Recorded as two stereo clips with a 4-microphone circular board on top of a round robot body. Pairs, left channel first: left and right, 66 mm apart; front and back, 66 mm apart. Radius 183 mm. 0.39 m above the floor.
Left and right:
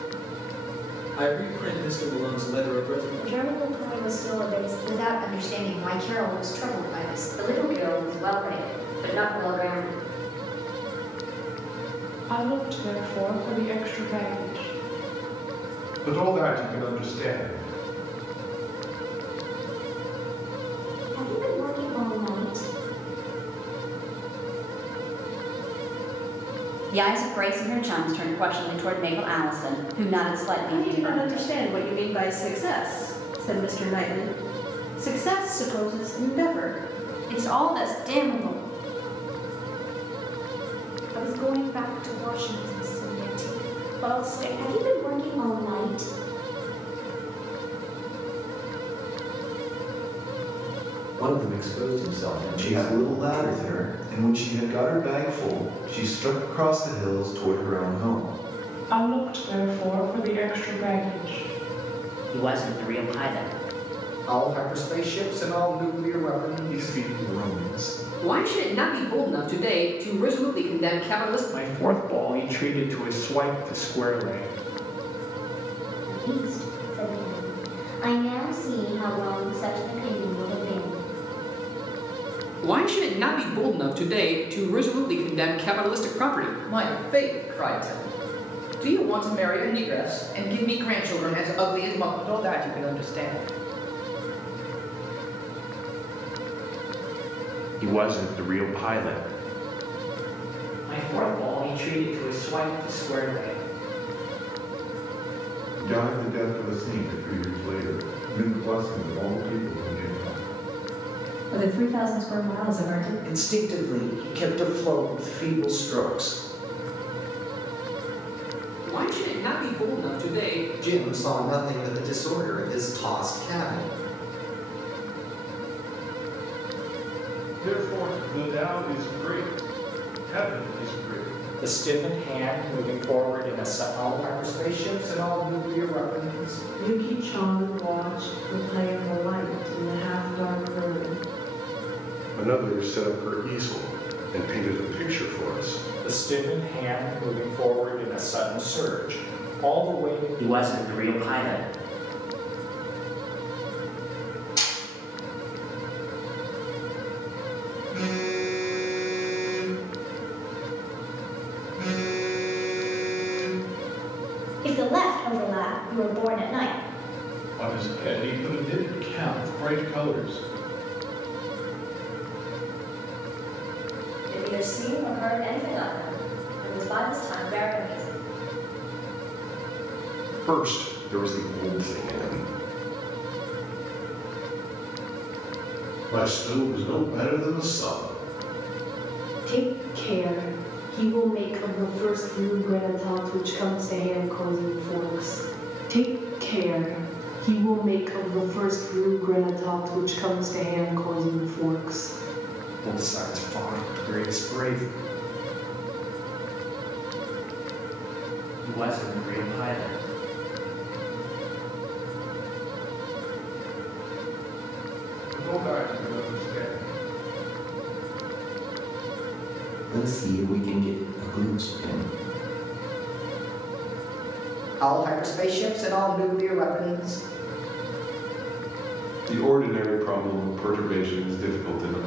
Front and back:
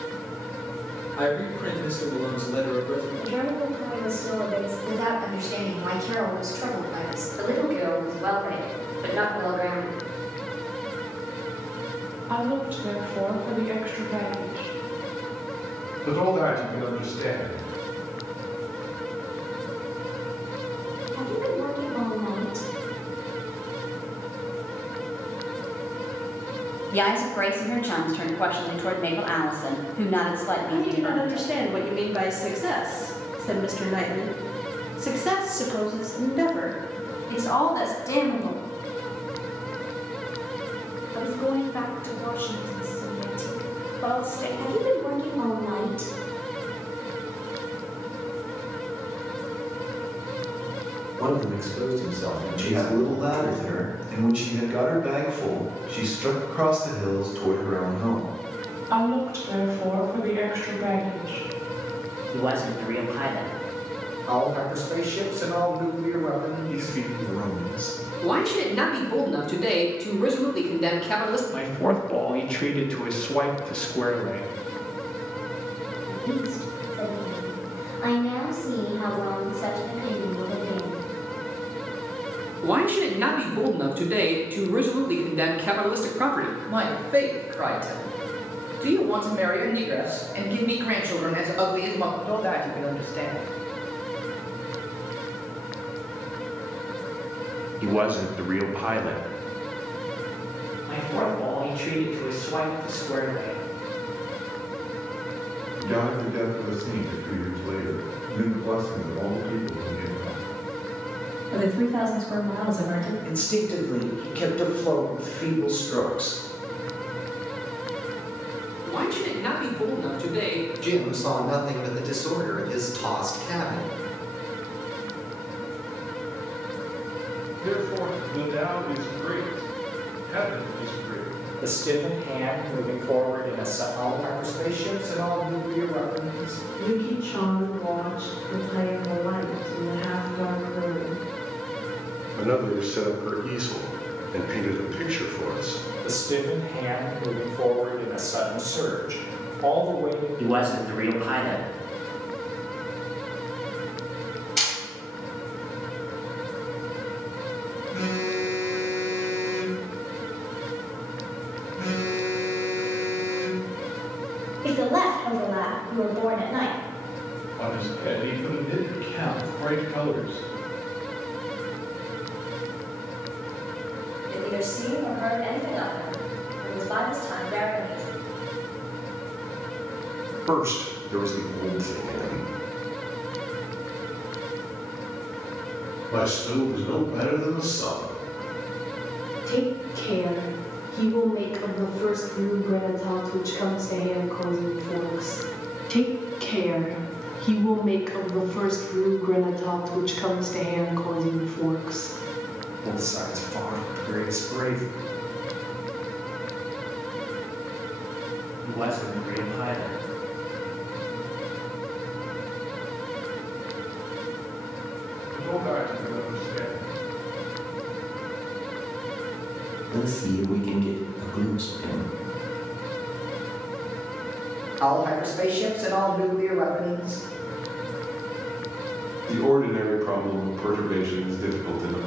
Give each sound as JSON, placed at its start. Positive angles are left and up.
{"t": 1.2, "sound": "a man speaking", "azimuth_deg": 40, "distance_m": 1.3}
{"t": 3.2, "sound": "a woman speaking", "azimuth_deg": 170, "distance_m": 1.6}
{"t": 4.8, "sound": "a woman speaking", "azimuth_deg": 175, "distance_m": 2.0}
{"t": 7.4, "sound": "a woman speaking", "azimuth_deg": -140, "distance_m": 1.8}
{"t": 12.3, "sound": "a woman speaking", "azimuth_deg": -175, "distance_m": 1.1}
{"t": 16.1, "sound": "a man speaking", "azimuth_deg": 20, "distance_m": 1.9}
{"t": 21.1, "sound": "a woman speaking", "azimuth_deg": -135, "distance_m": 1.9}
{"t": 26.9, "sound": "a woman speaking", "azimuth_deg": -45, "distance_m": 0.9}
{"t": 30.7, "sound": "a woman speaking", "azimuth_deg": 105, "distance_m": 1.4}
{"t": 37.3, "sound": "a woman speaking", "azimuth_deg": -15, "distance_m": 1.1}
{"t": 41.1, "sound": "a woman speaking", "azimuth_deg": -35, "distance_m": 0.9}
{"t": 44.6, "sound": "a woman speaking", "azimuth_deg": -145, "distance_m": 1.3}
{"t": 51.2, "sound": "a man speaking", "azimuth_deg": -145, "distance_m": 1.4}
{"t": 52.6, "sound": "a man speaking", "azimuth_deg": -130, "distance_m": 1.5}
{"t": 58.9, "sound": "a woman speaking", "azimuth_deg": 165, "distance_m": 1.8}
{"t": 62.3, "sound": "a man speaking", "azimuth_deg": 165, "distance_m": 1.2}
{"t": 64.3, "sound": "a man speaking", "azimuth_deg": 170, "distance_m": 1.7}
{"t": 66.7, "sound": "a man speaking", "azimuth_deg": 45, "distance_m": 0.8}
{"t": 68.2, "sound": "a man speaking", "azimuth_deg": 80, "distance_m": 1.4}
{"t": 71.5, "sound": "a man speaking", "azimuth_deg": 65, "distance_m": 0.9}
{"t": 76.0, "sound": "a woman speaking", "azimuth_deg": 25, "distance_m": 1.7}
{"t": 82.6, "sound": "a man speaking", "azimuth_deg": -155, "distance_m": 0.9}
{"t": 86.7, "sound": "a man speaking", "azimuth_deg": 140, "distance_m": 1.2}
{"t": 92.2, "sound": "a man speaking", "azimuth_deg": -30, "distance_m": 0.9}
{"t": 97.8, "sound": "a man speaking", "azimuth_deg": -135, "distance_m": 0.8}
{"t": 100.9, "sound": "a man speaking", "azimuth_deg": 60, "distance_m": 1.4}
{"t": 105.8, "sound": "a man speaking", "azimuth_deg": -150, "distance_m": 2.0}
{"t": 111.5, "sound": "a woman speaking", "azimuth_deg": -140, "distance_m": 1.8}
{"t": 113.2, "sound": "a woman speaking", "azimuth_deg": -35, "distance_m": 1.2}
{"t": 118.9, "sound": "a man speaking", "azimuth_deg": 75, "distance_m": 1.5}
{"t": 120.8, "sound": "a man speaking", "azimuth_deg": 80, "distance_m": 1.5}
{"t": 127.6, "sound": "a man speaking", "azimuth_deg": -130, "distance_m": 2.0}
{"t": 131.6, "sound": "a man speaking", "azimuth_deg": 175, "distance_m": 1.4}
{"t": 133.9, "sound": "a man speaking", "azimuth_deg": -135, "distance_m": 2.0}
{"t": 136.8, "sound": "a woman speaking", "azimuth_deg": 60, "distance_m": 1.7}
{"t": 142.4, "sound": "a man speaking", "azimuth_deg": -120, "distance_m": 0.9}
{"t": 146.0, "sound": "a man speaking", "azimuth_deg": -155, "distance_m": 1.4}
{"t": 150.4, "sound": "a man speaking", "azimuth_deg": -120, "distance_m": 1.6}
{"t": 154.6, "sound": "a camera shutter", "azimuth_deg": 85, "distance_m": 1.4}
{"t": 157.9, "sound": "a phone buzzing", "azimuth_deg": 20, "distance_m": 1.6}
{"t": 164.6, "sound": "a woman speaking", "azimuth_deg": 175, "distance_m": 1.8}
{"t": 167.6, "sound": "a man speaking", "azimuth_deg": 5, "distance_m": 1.4}
{"t": 174.3, "sound": "a woman speaking", "azimuth_deg": -140, "distance_m": 1.9}
{"t": 180.5, "sound": "a man speaking", "azimuth_deg": -155, "distance_m": 1.0}
{"t": 186.1, "sound": "a man speaking", "azimuth_deg": 55, "distance_m": 1.9}
{"t": 189.5, "sound": "a woman speaking", "azimuth_deg": 40, "distance_m": 1.6}
{"t": 195.9, "sound": "a woman speaking", "azimuth_deg": -75, "distance_m": 1.0}
{"t": 202.8, "sound": "a man speaking", "azimuth_deg": -165, "distance_m": 1.1}
{"t": 208.7, "sound": "a man speaking", "azimuth_deg": -145, "distance_m": 1.9}
{"t": 215.3, "sound": "a man speaking", "azimuth_deg": -135, "distance_m": 1.9}
{"t": 219.9, "sound": "a man speaking", "azimuth_deg": 65, "distance_m": 2.0}
{"t": 224.8, "sound": "a man speaking", "azimuth_deg": -170, "distance_m": 1.4}
{"t": 229.3, "sound": "a man speaking", "azimuth_deg": -170, "distance_m": 1.5}